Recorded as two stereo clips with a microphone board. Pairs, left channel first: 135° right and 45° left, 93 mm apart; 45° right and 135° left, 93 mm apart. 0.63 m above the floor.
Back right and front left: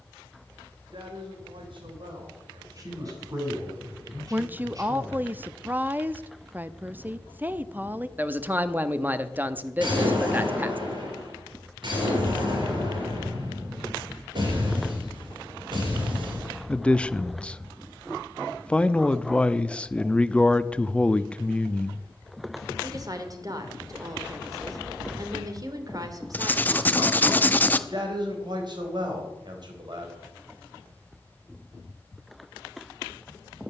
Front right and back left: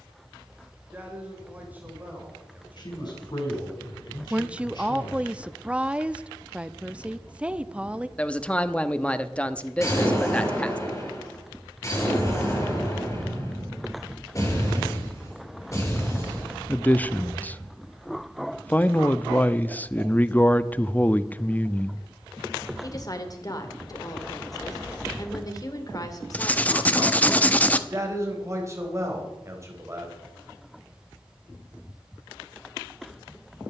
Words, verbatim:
She was frail. Weren't you awfully surprised? Cried Percy. Say, Polly. There was a time when we might have done some business, but that's past. Additions. Final advice in regard to Holy Communion. He decided to die, to all appearances, and when the hue and cry subsided... Dad isn't quite so well, answered the lad.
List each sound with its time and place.
0.9 s a man speaking: 65° left, 3.5 m
2.8 s a man speaking: 5° right, 5 m
4.3 s a woman speaking: 80° left, 0.6 m
8.2 s a man speaking: 10° left, 0.8 m
9.8 s an explosion: 15° left, 8.5 m
16.7 s a man speaking: 80° right, 0.5 m
22.8 s a woman speaking: straight ahead, 2 m
26.3 s writing: 95° right, 0.7 m
27.9 s a man speaking: 80° left, 4 m